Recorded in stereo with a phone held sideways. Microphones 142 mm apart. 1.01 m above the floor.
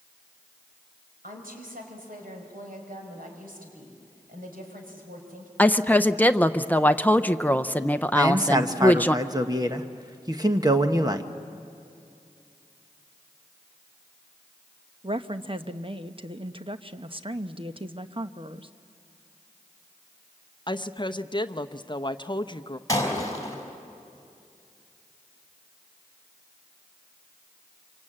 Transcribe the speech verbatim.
I'm two seconds later employing a gun than I used to be, and the difference is worth thinking. I suppose it did look as though I told you, girls, said Mabel Allison. I am satisfied, replied Zobieta. You can go when you like. Reference has been made to the introduction of strange deities by conquerors. I suppose it did look as though I told you, girl.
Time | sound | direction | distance
1.2 | a woman speaking | 85° right | 5 m
5.6 | a woman speaking | 10° left (ahead or behind) | 0.6 m
8.2 | a man speaking | 25° right (ahead or behind) | 1.2 m
15.0 | a woman speaking | 40° right (ahead or behind) | 0.8 m
20.7 | a woman speaking | 30° left (ahead or behind) | 0.8 m
22.9 | breaking glass | 25° left (ahead or behind) | 4 m